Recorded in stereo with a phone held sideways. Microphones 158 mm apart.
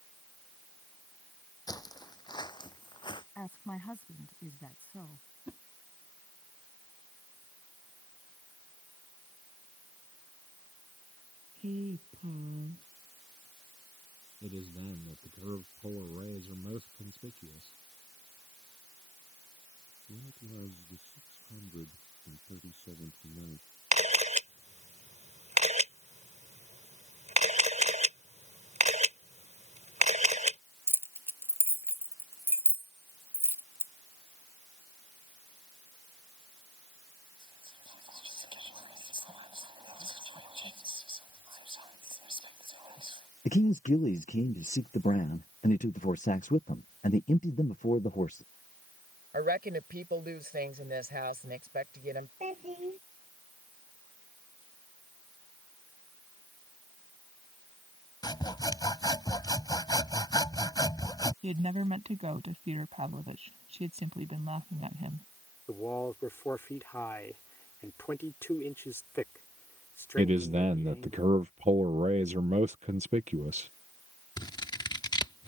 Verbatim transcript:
Ask my husband, is that so? Hey, Paul. It is then that the curved polar rays are most conspicuous. When it was the six hundred thirty-seventh night, the king's gillies came to seek the bran, and he took the four sacks with them, and they emptied them before the horses. I reckon if people lose things in this house and expect to get them... He had never meant to go to Fyodor Pavlovich. She had simply been laughing at him. The walls were four feet high and twenty-two inches thick. It is then that the curved polar rays are most conspicuous.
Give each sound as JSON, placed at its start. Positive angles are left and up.
{"t": 1.7, "sound": "footsteps", "side_deg": 25}
{"t": 3.4, "sound": "a woman speaking", "side_deg": 10}
{"t": 5.5, "sound": "a whoosh", "side_deg": -10}
{"t": 11.6, "sound": "a woman speaking", "side_deg": -50}
{"t": 14.4, "sound": "a man speaking", "side_deg": -35}
{"t": 20.1, "sound": "a man speaking", "side_deg": 40}
{"t": 23.9, "sound": "a camera shutter", "side_deg": -50}
{"t": 30.9, "sound": "keys jangling", "side_deg": -15}
{"t": 37.4, "sound": "whispering", "side_deg": -30}
{"t": 43.5, "sound": "a man speaking", "side_deg": 55}
{"t": 49.3, "sound": "a woman speaking", "side_deg": -75}
{"t": 52.4, "sound": "a child speaking", "side_deg": -50}
{"t": 58.2, "sound": "sawing", "side_deg": 25}
{"t": 61.4, "sound": "a woman speaking", "side_deg": -40}
{"t": 65.7, "sound": "a man speaking", "side_deg": 15}
{"t": 70.2, "sound": "a man speaking", "side_deg": -45}
{"t": 74.4, "sound": "scissors", "side_deg": 25}